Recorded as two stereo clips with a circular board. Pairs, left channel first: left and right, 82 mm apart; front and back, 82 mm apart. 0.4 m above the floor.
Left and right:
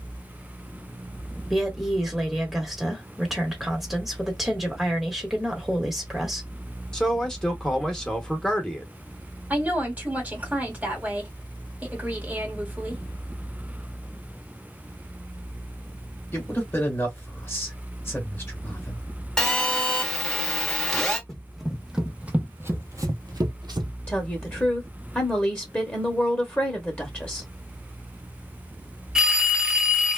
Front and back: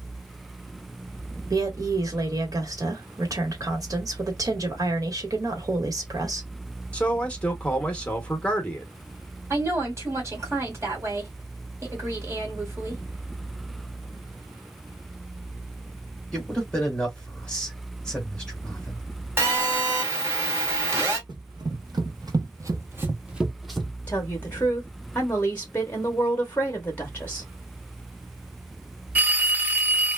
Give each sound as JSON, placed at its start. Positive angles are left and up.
{"t": 1.5, "sound": "a woman speaking", "azimuth_deg": -175, "distance_m": 1.2}
{"t": 6.9, "sound": "a man speaking", "azimuth_deg": 30, "distance_m": 0.8}
{"t": 9.5, "sound": "a woman speaking", "azimuth_deg": -150, "distance_m": 1.7}
{"t": 16.3, "sound": "a man speaking", "azimuth_deg": 70, "distance_m": 1.5}
{"t": 19.4, "sound": "a phone buzzing", "azimuth_deg": 165, "distance_m": 1.3}
{"t": 21.3, "sound": "running footsteps", "azimuth_deg": 175, "distance_m": 1.1}
{"t": 24.1, "sound": "a woman speaking", "azimuth_deg": 35, "distance_m": 0.9}
{"t": 29.1, "sound": "a phone ringing", "azimuth_deg": -160, "distance_m": 0.7}